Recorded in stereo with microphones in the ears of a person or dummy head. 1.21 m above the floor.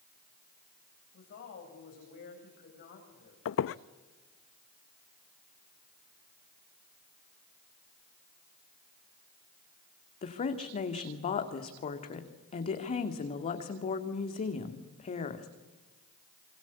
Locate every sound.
1.1 s a woman speaking: 50° left (ahead or behind), 8.5 m
3.5 s a squeak: 65° left (ahead or behind), 0.7 m
10.2 s a woman speaking: 35° left (ahead or behind), 2.5 m